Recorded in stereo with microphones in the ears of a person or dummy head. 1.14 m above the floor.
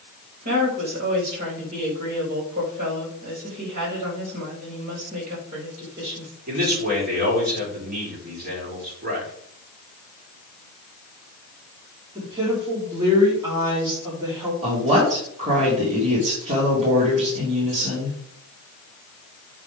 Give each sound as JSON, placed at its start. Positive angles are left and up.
{"t": 0.5, "sound": "a woman speaking", "side_deg": -45, "distance_m": 4.0}
{"t": 6.5, "sound": "a man speaking", "side_deg": -45, "distance_m": 3.5}
{"t": 12.2, "sound": "a woman speaking", "side_deg": -20, "distance_m": 3.0}
{"t": 14.6, "sound": "a woman speaking", "side_deg": -30, "distance_m": 2.5}